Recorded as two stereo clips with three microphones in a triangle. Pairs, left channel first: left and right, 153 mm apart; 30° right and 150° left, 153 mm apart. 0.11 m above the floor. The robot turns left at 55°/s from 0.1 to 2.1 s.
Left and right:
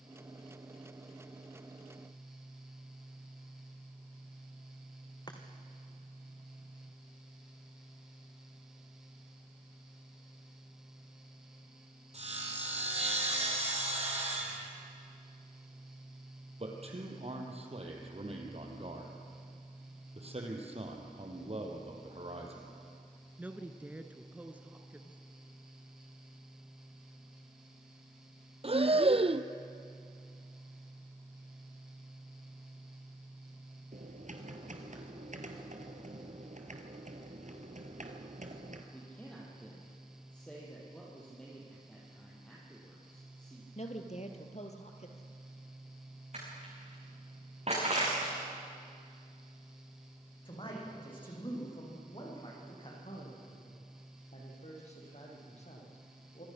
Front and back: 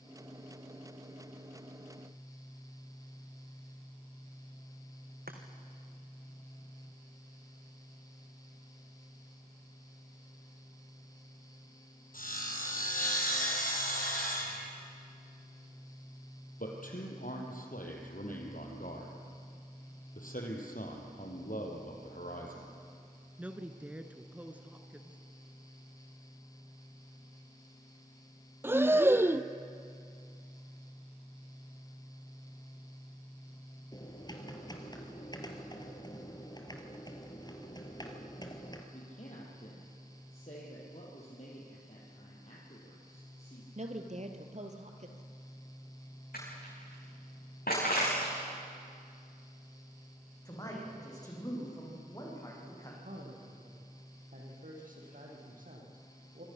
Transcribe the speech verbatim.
But two armed slaves remained on guard. The setting sun hung low above the horizon. Nobody dared to oppose Hopkins. We cannot, then, say that what was made at that time afterwards seemed... Nobody dared to oppose Hopkins. So my point is to move from one part of the cut. Follow me, Hopkins. Having first subscribers themselves, what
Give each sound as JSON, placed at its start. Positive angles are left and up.
{"t": 5.3, "sound": "chopping", "azimuth_deg": 150, "distance_m": 3.0}
{"t": 12.1, "sound": "sawing", "azimuth_deg": -50, "distance_m": 3.5}
{"t": 16.6, "sound": "a man speaking", "azimuth_deg": -45, "distance_m": 4.0}
{"t": 23.4, "sound": "a woman speaking", "azimuth_deg": -150, "distance_m": 1.4}
{"t": 28.6, "sound": "breathing", "azimuth_deg": -135, "distance_m": 0.9}
{"t": 33.9, "sound": "typing on a keyboard", "azimuth_deg": -85, "distance_m": 2.0}
{"t": 38.9, "sound": "a man speaking", "azimuth_deg": 10, "distance_m": 4.0}
{"t": 43.8, "sound": "a woman speaking", "azimuth_deg": 120, "distance_m": 2.5}
{"t": 46.3, "sound": "crushing", "azimuth_deg": -45, "distance_m": 8.5}
{"t": 50.5, "sound": "a man speaking", "azimuth_deg": 35, "distance_m": 8.5}
{"t": 53.0, "sound": "a man speaking", "azimuth_deg": 130, "distance_m": 5.5}